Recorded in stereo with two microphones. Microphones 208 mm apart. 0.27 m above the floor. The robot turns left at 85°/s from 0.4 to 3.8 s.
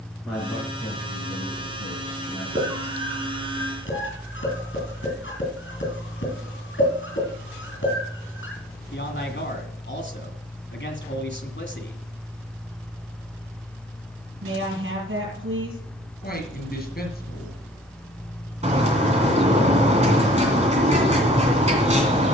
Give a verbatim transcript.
My butt catches them with the first. Be on thy guard, also, against holy simplicity. May I have that, please? Quite indispensable.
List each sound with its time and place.
0.2 s a man speaking: straight behind, 5.5 m; by 2.5 s 5° left, 5.5 m
2.5 s a scream: 25° right (ahead or behind), 4 m; by 8.6 s 65° left (ahead or behind), 4 m
8.9 s a man speaking: 60° left (ahead or behind), 2 m
14.4 s a woman speaking: 70° right (ahead or behind), 6 m
16.2 s a man speaking: 45° left (ahead or behind), 5.5 m
18.6 s a bird: 30° right (ahead or behind), 2.5 m